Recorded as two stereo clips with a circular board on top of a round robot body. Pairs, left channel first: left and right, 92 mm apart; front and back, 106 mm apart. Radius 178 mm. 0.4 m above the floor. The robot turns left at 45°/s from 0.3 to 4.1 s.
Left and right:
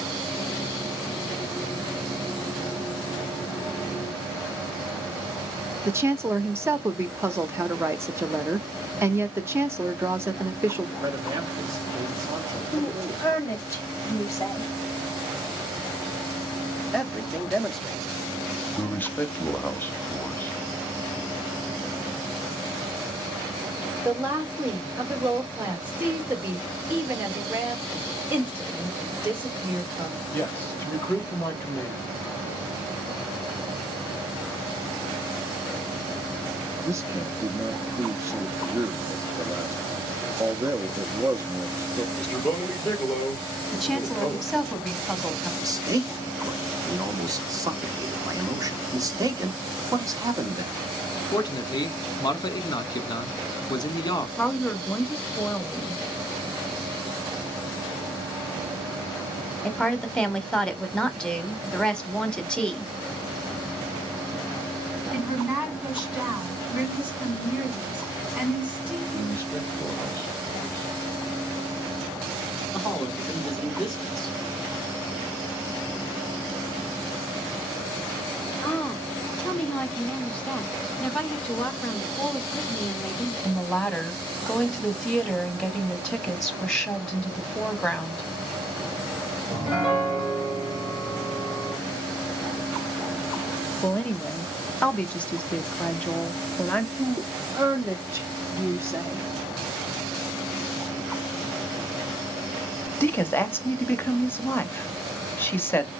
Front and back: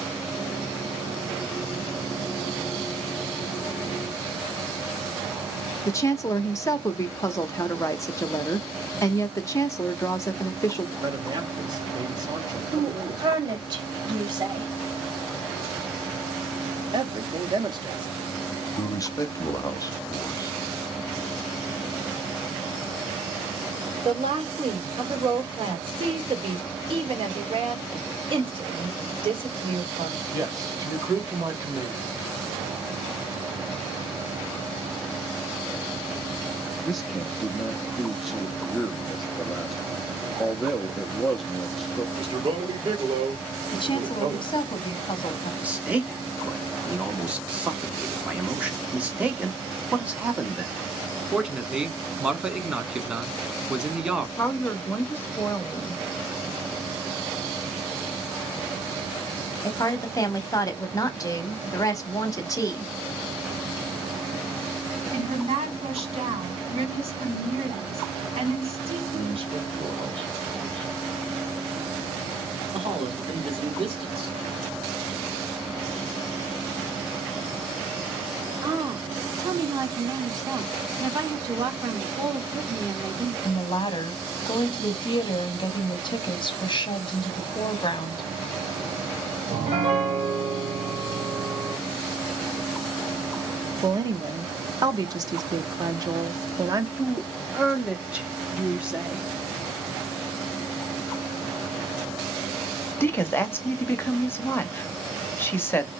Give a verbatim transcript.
The Chancellor himself would be puzzled how to write such a letter, and yet the Chancellor draws up an official... To earn it, you say? Everything demonstrates it. To respect your house, of course. The last link of the row of plants seized the beast even as it ran and instantly disappeared from it. Yes, recruit to my command. This camp did not prove so dreary as the last one, although it was more restricted. Mister Bowman Bigelow. The Chancellor himself would be puzzled. Mistaken? He almost suffocated by emotion. Mistaken? What's happened then? Fortunately, Marfa Ignatyevna was in the yard. How you're going to spoil me. A part of the family thought it would not do. The rest wanted tea. And when that pushed down, rip his ears and his teeth. The hollow invisible distance. Ah, tell me how I can manage that. And if I have to walk around the whole equipment I'm making. And the latter, going to the theater and getting the tickets were shoved into the foreground. Well, anyway, I'll be just as big, cried Joel. But I'm too earnest, you say. Dick has asked me to become his wife, she said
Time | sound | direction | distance
5.8 | a woman speaking | 45° right | 0.9 m
11.0 | a man speaking | 135° right | 1.6 m
12.7 | a woman speaking | 140° left | 1.8 m
16.9 | a man speaking | 175° left | 1.1 m
18.8 | a man speaking | 35° left | 0.9 m
24.0 | a woman speaking | 155° right | 2 m
30.3 | a man speaking | 145° left | 1.6 m
36.8 | a man speaking | 90° right | 0.8 m
42.1 | a man speaking | 165° left | 2 m
43.7 | a woman speaking | straight ahead | 1.2 m
45.6 | a man speaking | 110° right | 1.2 m
51.3 | a man speaking | 105° left | 1.2 m
54.4 | a woman speaking | 45° left | 1.0 m
59.6 | a woman speaking | 15° left | 1.2 m
65.1 | a woman speaking | 165° right | 3 m
69.1 | a man speaking | 160° left | 2 m
72.7 | a man speaking | 175° left | 2.5 m
78.6 | a woman speaking | 160° left | 1.3 m
83.4 | a woman speaking | 10° left | 1.1 m
89.5 | a piano | 170° right | 2.5 m
93.8 | a woman speaking | 160° left | 0.8 m
97.0 | a woman speaking | 115° right | 1.4 m
103.0 | a woman speaking | 50° left | 0.9 m